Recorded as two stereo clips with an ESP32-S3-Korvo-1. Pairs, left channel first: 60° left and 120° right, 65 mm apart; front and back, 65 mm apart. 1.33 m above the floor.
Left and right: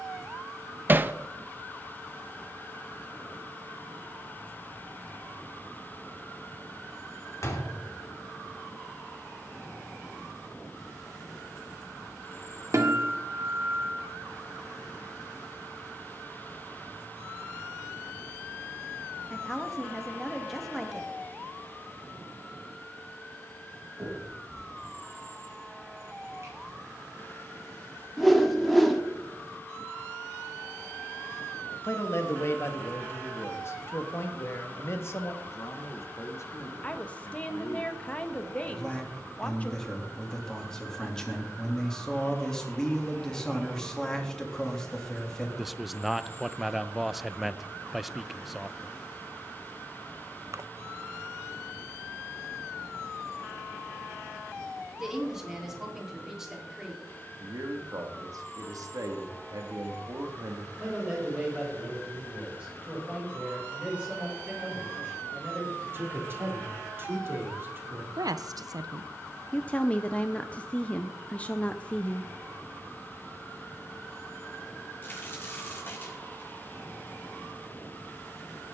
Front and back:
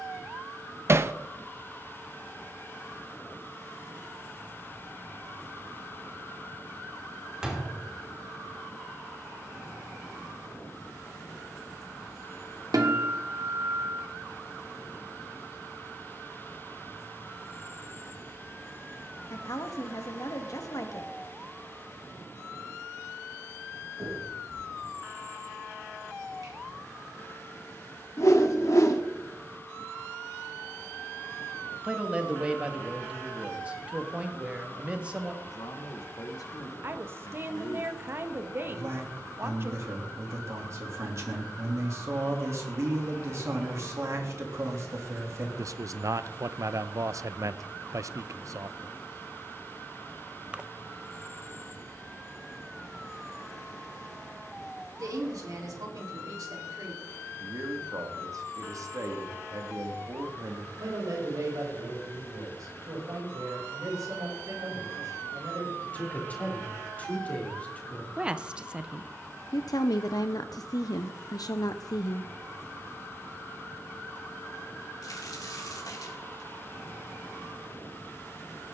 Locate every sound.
0.9 s hammering: 165° right, 0.6 m
7.4 s a door slam: 105° left, 3 m
12.7 s a guitar: 160° right, 2 m
19.3 s a woman speaking: 30° right, 1.6 m
24.0 s a finger snap: 165° right, 7.5 m
28.2 s a whoosh: 30° right, 1.5 m
31.8 s a man speaking: 110° left, 1.7 m
35.4 s a man speaking: 15° left, 1.6 m
36.8 s a woman speaking: 130° left, 1.2 m
38.7 s a man speaking: 140° left, 3 m
45.6 s a man speaking: 150° left, 0.6 m
50.5 s a splash: 110° right, 0.6 m
55.0 s a woman speaking: 155° left, 4 m
57.4 s a man speaking: 150° right, 2 m
60.8 s a man speaking: 170° left, 6 m
65.8 s a man speaking: 65° right, 3 m
68.2 s a woman speaking: 105° right, 0.8 m
69.5 s a woman speaking: 10° right, 0.5 m
75.0 s a crack: 5° left, 4.5 m